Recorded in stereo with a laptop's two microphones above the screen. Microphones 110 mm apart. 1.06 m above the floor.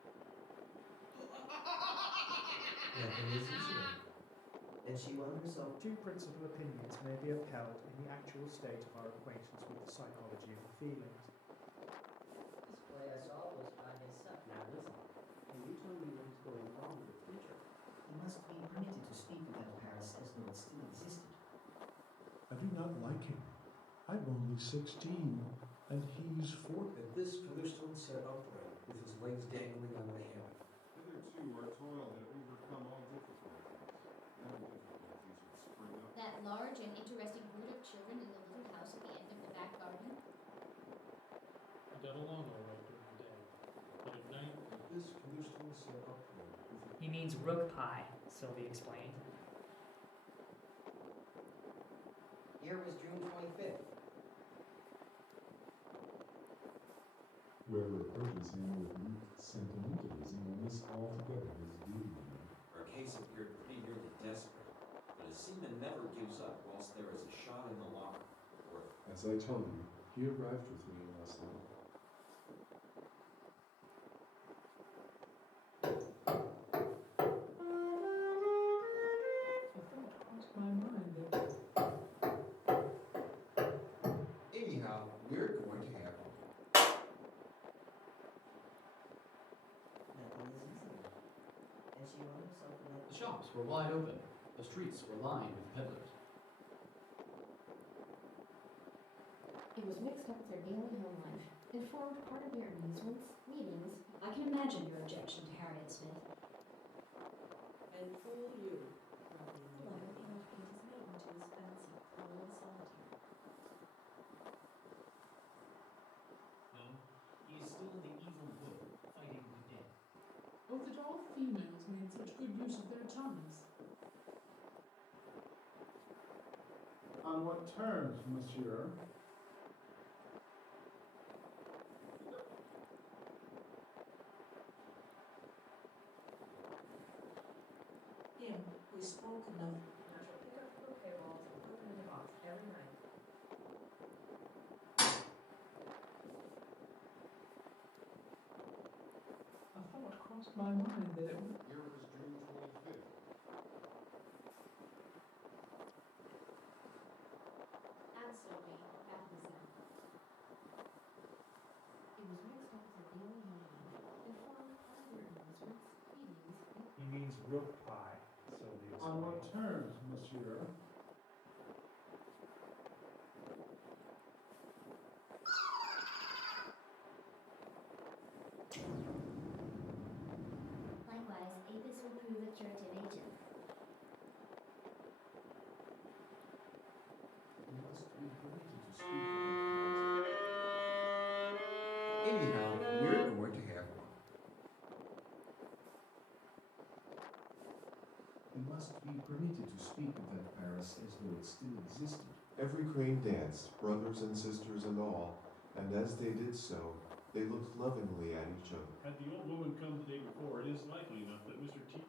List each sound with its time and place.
1.1 s laughter: 55° right (ahead or behind), 1.8 m; by 3.9 s 15° left (ahead or behind), 1.0 m
2.9 s a man speaking: 65° right (ahead or behind), 1.6 m
5.8 s a man speaking: 30° left (ahead or behind), 0.5 m
12.7 s a man speaking: 30° right (ahead or behind), 1.6 m
14.4 s a woman speaking: 5° left (ahead or behind), 0.5 m
18.1 s a man speaking: 75° right (ahead or behind), 1.9 m
22.5 s a man speaking: 45° left (ahead or behind), 0.5 m
26.9 s a man speaking: 20° left (ahead or behind), 0.9 m
30.9 s a man speaking: 20° left (ahead or behind), 1.1 m
36.1 s a woman speaking: 50° left (ahead or behind), 0.8 m
41.9 s a man speaking: 60° left (ahead or behind), 0.6 m
44.7 s a man speaking: 60° right (ahead or behind), 1.8 m
47.0 s a man speaking: centre (ahead or behind), 0.8 m
52.6 s a man speaking: 80° right, 1.9 m
57.6 s a man speaking: 50° right (ahead or behind), 1.8 m
62.7 s a man speaking: 20° right (ahead or behind), 1.1 m
69.1 s a man speaking: 40° right (ahead or behind), 0.8 m
75.8 s hammering: 50° left (ahead or behind), 0.9 m
77.6 s a flute: 25° right (ahead or behind), 0.6 m
79.7 s a woman speaking: 65° right (ahead or behind), 1.7 m
81.3 s hammering: 80° right, 1.8 m
84.5 s a man speaking: 40° right (ahead or behind), 1.4 m
86.7 s breaking glass: 25° right (ahead or behind), 0.7 m
90.1 s a man speaking: 75° right (ahead or behind), 1.6 m
93.1 s a man speaking: 50° right (ahead or behind), 1.8 m
99.8 s a woman speaking: 60° right (ahead or behind), 1.2 m
104.2 s a woman speaking: 75° right (ahead or behind), 2 m
107.9 s a woman speaking: 60° right (ahead or behind), 0.7 m
109.7 s a woman speaking: 45° left (ahead or behind), 0.9 m
116.7 s a man speaking: 65° right (ahead or behind), 1.8 m
120.7 s a woman speaking: 55° right (ahead or behind), 0.7 m
127.2 s a man speaking: 45° right (ahead or behind), 1.7 m
132.1 s a giggle: 75° right (ahead or behind), 1.2 m
138.4 s a woman speaking: 70° right (ahead or behind), 1.9 m
140.0 s a woman speaking: 60° right (ahead or behind), 1.3 m
145.0 s a thud: 55° left (ahead or behind), 1.4 m
149.7 s a woman speaking: centre (ahead or behind), 1.0 m
151.6 s a man speaking: 40° right (ahead or behind), 0.7 m
158.1 s a woman speaking: 75° right (ahead or behind), 1.9 m
162.2 s a woman speaking: 60° right (ahead or behind), 2.0 m
167.0 s a man speaking: 60° right (ahead or behind), 1.6 m
169.0 s a man speaking: 85° right, 1.7 m
175.4 s laughter: 65° right (ahead or behind), 0.5 m
178.7 s an explosion: 5° left (ahead or behind), 0.7 m
181.1 s a woman speaking: 15° right (ahead or behind), 0.8 m
187.7 s a man speaking: 50° right (ahead or behind), 1.4 m
189.0 s a violin: 15° left (ahead or behind), 1.0 m
192.2 s a man speaking: 20° left (ahead or behind), 0.6 m
198.5 s a man speaking: 70° right (ahead or behind), 1.6 m
202.6 s a man speaking: 50° right (ahead or behind), 1.1 m
209.0 s a man speaking: 55° left (ahead or behind), 0.7 m